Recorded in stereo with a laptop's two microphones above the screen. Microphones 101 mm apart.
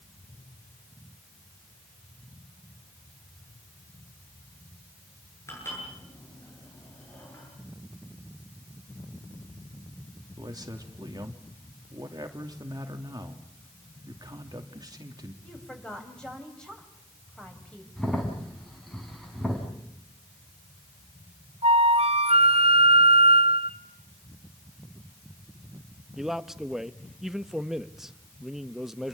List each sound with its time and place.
5.5 s dishes clattering: 25° left (ahead or behind), 10 m
10.4 s a man speaking: 40° right (ahead or behind), 2.5 m
15.4 s a woman speaking: 10° left (ahead or behind), 5 m
18.0 s a crack: 5° left (ahead or behind), 4 m
21.6 s a flute: 85° right, 2.5 m
26.2 s a man speaking: 5° right (ahead or behind), 1.3 m